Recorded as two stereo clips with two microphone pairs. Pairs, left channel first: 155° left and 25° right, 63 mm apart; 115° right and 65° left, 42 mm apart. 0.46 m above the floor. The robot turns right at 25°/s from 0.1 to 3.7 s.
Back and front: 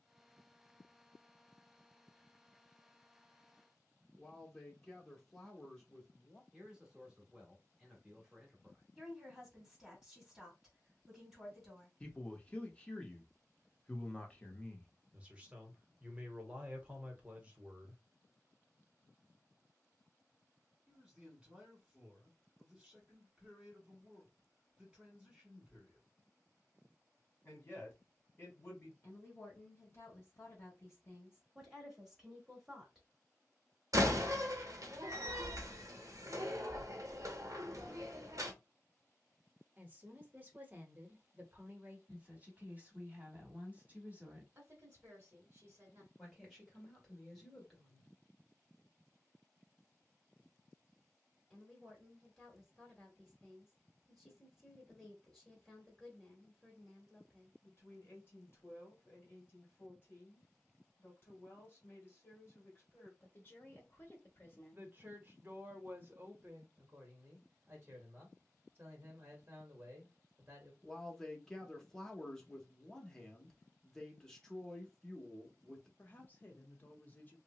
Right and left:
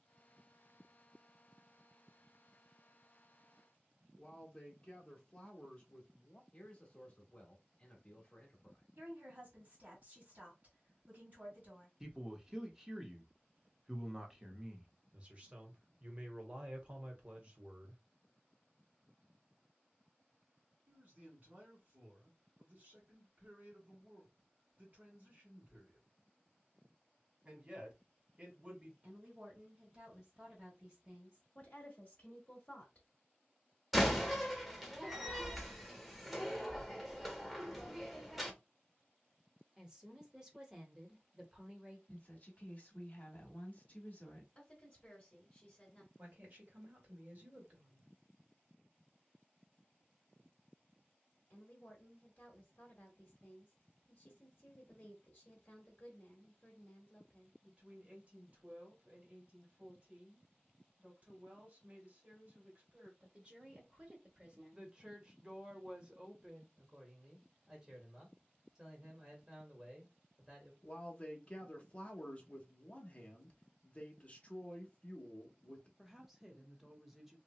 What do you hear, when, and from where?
4.2 s a man speaking: 135° right, 1.3 m
6.5 s a man speaking: 95° right, 1.0 m
9.0 s a woman speaking: 55° left, 1.7 m
12.0 s a man speaking: 125° left, 0.7 m
15.1 s a man speaking: 30° left, 1.0 m
20.9 s a man speaking: 55° left, 1.8 m
27.4 s a man speaking: 115° left, 2 m
29.0 s a woman speaking: 130° left, 1.4 m
31.6 s a woman speaking: 115° right, 1.2 m
33.9 s a door slam: 25° right, 0.7 m
39.8 s a woman speaking: 5° left, 0.9 m
42.1 s a woman speaking: 80° right, 1.2 m
44.5 s a woman speaking: 65° right, 1.2 m
46.2 s a woman speaking: 70° left, 1.6 m
51.5 s a woman speaking: 125° right, 1.3 m
57.6 s a woman speaking: 110° left, 1.8 m
63.2 s a woman speaking: 110° left, 1.4 m
64.7 s a woman speaking: 5° left, 0.9 m
66.8 s a man speaking: straight ahead, 1.0 m
70.8 s a man speaking: 135° right, 0.9 m
76.0 s a woman speaking: 140° left, 0.8 m